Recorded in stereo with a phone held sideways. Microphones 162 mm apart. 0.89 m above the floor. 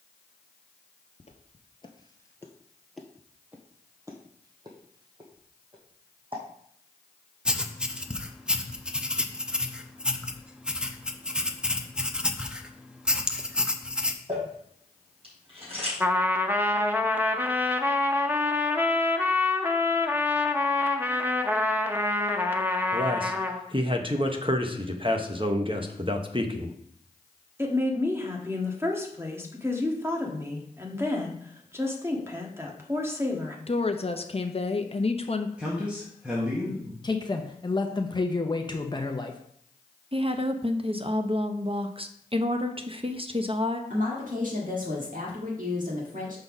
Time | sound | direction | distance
1.2 | footsteps | 45° left (ahead or behind) | 1.2 m
7.5 | writing | 5° right (ahead or behind) | 0.6 m
14.3 | crumpling | 35° right (ahead or behind) | 3.5 m
16.0 | a trumpet | 10° right (ahead or behind) | 0.6 m
22.9 | a man speaking | 35° right (ahead or behind) | 0.8 m
27.6 | a woman speaking | 15° right (ahead or behind) | 1.3 m
33.7 | a woman speaking | 35° left (ahead or behind) | 0.6 m
35.6 | a man speaking | 10° right (ahead or behind) | 1.5 m
37.0 | a man speaking | 25° left (ahead or behind) | 0.6 m
40.1 | a woman speaking | 35° right (ahead or behind) | 0.6 m
43.9 | a woman speaking | 55° right (ahead or behind) | 1.5 m